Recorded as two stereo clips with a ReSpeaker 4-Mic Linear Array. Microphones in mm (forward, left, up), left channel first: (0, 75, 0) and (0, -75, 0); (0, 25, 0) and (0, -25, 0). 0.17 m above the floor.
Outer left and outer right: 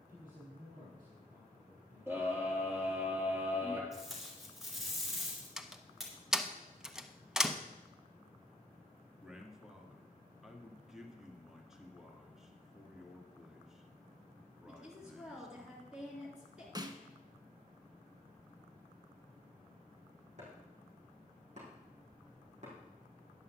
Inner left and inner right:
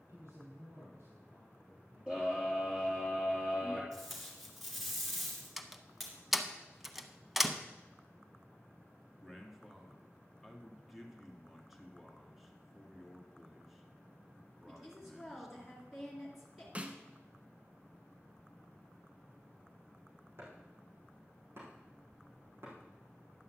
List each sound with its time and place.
0.1 s a man speaking: 70° right (ahead or behind), 4 m
2.1 s a scream: 15° right (ahead or behind), 4 m
3.9 s tape being pulled: centre (ahead or behind), 3 m
5.6 s a door slam: 5° right (ahead or behind), 0.7 m
9.2 s a man speaking: 5° right (ahead or behind), 1.9 m
14.7 s a woman speaking: 5° right (ahead or behind), 2.5 m
16.8 s a snare drum: 25° right (ahead or behind), 0.9 m
20.4 s chopping: 50° right (ahead or behind), 4.5 m